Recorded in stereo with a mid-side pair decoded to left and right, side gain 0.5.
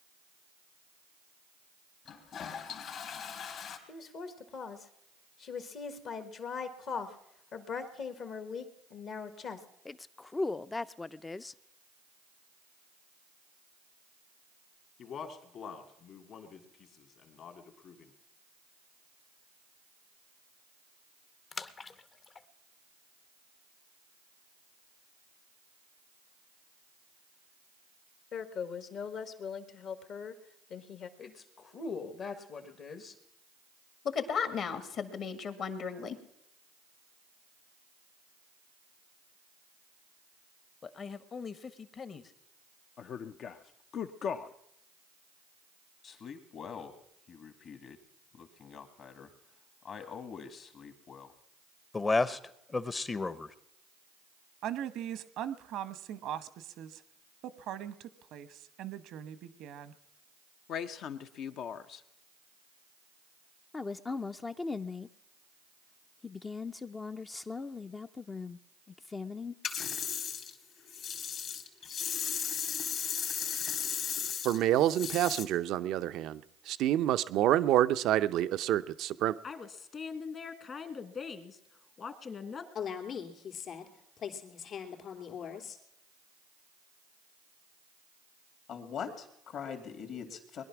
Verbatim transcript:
She was forced to pause. She was seized by a dry cough. Her breath came from her weak and narrow chest. It's cruel, that's what it is. He watched Blount move one of his pieces and nodded approving. Ferko was no less willing to help her than he had. It's cruel, that's what it is. Look at that now, said the Major wonderingly. But I have only fifty pennies. I heard him gasp. Good God! Sleep well, he repeated, looking up at her. I always sleep well. The last of the Sea Rovers. Under these unpromising auspices, the parting took place and the journey began. Grace hummed a few bars. I was almost like an inmate. He began to wander slowly about the room, examining. For males and passengers, on the other hand, steam must more and more decidedly assert its supremacy. I was standing there kind of dazed, watching another... Allow me, he said, placing his hand upon the oars. A what? Cried the idiot's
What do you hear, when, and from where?
2.0 s a toilet flushing: 65° left, 2.5 m
3.9 s a woman speaking: 65° left, 1.6 m
9.8 s a woman speaking: 25° left, 0.5 m
15.0 s a man speaking: 60° left, 2.5 m
21.5 s a splash: 40° left, 0.8 m
28.3 s a woman speaking: 65° left, 1.4 m
31.2 s a woman speaking: 60° left, 1.6 m
34.0 s a woman speaking: 60° left, 1.7 m
40.8 s a man speaking: 45° left, 1.1 m
43.0 s a man speaking: 60° left, 0.6 m
46.0 s a man speaking: 60° left, 1.9 m
51.9 s a man speaking: 30° left, 0.8 m
54.6 s a woman speaking: 70° right, 1.0 m
60.7 s a woman speaking: 70° left, 0.8 m
63.7 s a woman speaking: 30° left, 0.5 m
69.6 s a running tap: 60° left, 2 m
74.5 s a man speaking: 70° right, 0.6 m
79.4 s a woman speaking: 45° left, 1.6 m
82.8 s a woman speaking: 55° left, 3 m
88.7 s a woman speaking: 65° left, 2.5 m